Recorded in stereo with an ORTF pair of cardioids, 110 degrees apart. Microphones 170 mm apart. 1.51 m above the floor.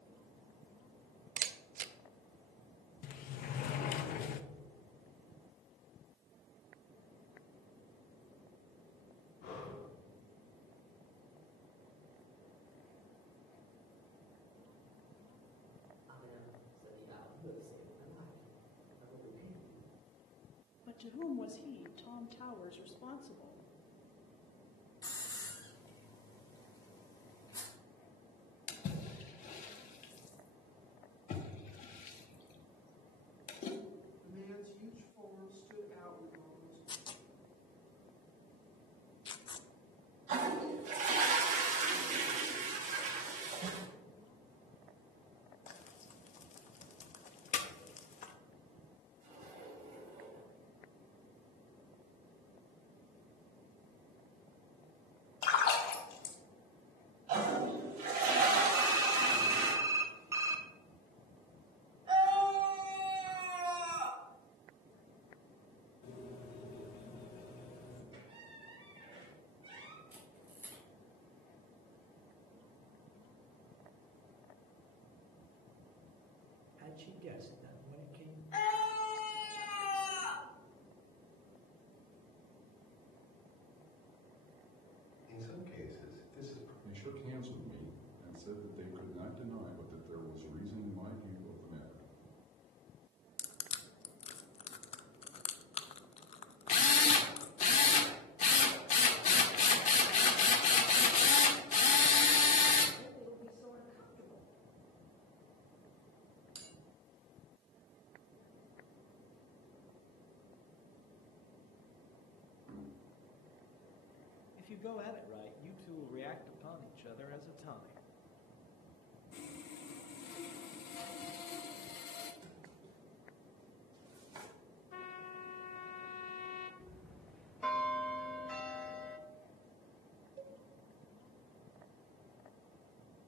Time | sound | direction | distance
1.4 | a camera shutter | 55° right | 0.5 m
3.0 | a sliding door | 55° left | 0.6 m
9.4 | breathing | 65° left | 1.6 m
16.1 | a man speaking | 30° right | 4 m
20.9 | a woman speaking | 40° left | 1.0 m
25.0 | a hiss | 20° left | 1.9 m
28.7 | a splash | 50° left | 1.2 m
34.2 | a woman speaking | 10° left | 4 m
36.9 | tearing paper | 30° left | 0.5 m
40.3 | a toilet flushing | 45° right | 1.4 m
45.7 | frying | 45° left | 0.9 m
49.2 | a zipper | 50° right | 3.5 m
55.4 | a splash | 65° left | 1.3 m
57.3 | a toilet flushing | 60° right | 3.5 m
58.7 | typing on a keyboard | 20° right | 0.9 m
62.1 | a scream | 30° right | 3 m
66.0 | a bird | 65° left | 1.9 m
68.1 | a squeak | 30° right | 2 m
70.1 | a camera shutter | 10° right | 3.5 m
76.8 | a man speaking | 60° right | 1.5 m
78.5 | a scream | 45° left | 2 m
85.3 | a man speaking | 70° left | 4 m
86.8 | a man speaking | 35° right | 2.5 m
93.4 | crushing | 40° left | 0.6 m
96.7 | a drill | 45° left | 1.6 m
103.0 | a woman speaking | 10° left | 3 m
106.5 | a bell | 35° right | 1.8 m
112.7 | knocking | 65° right | 3 m
114.6 | a man speaking | 50° left | 0.8 m
119.3 | sawing | 65° left | 1.1 m
122.4 | a drawer | 25° right | 2 m
124.9 | a trumpet | 50° left | 0.8 m
126.8 | a bell | 5° left | 0.8 m
130.4 | a cowbell | 30° right | 0.6 m